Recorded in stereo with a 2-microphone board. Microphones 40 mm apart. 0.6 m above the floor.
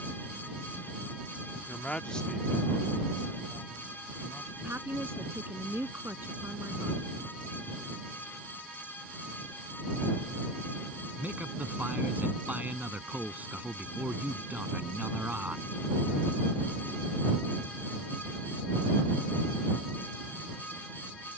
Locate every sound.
1.7 s a man speaking: 40° left (ahead or behind); by 4.5 s centre (ahead or behind)
4.6 s a woman speaking: 65° right (ahead or behind)
11.2 s a man speaking: 45° right (ahead or behind)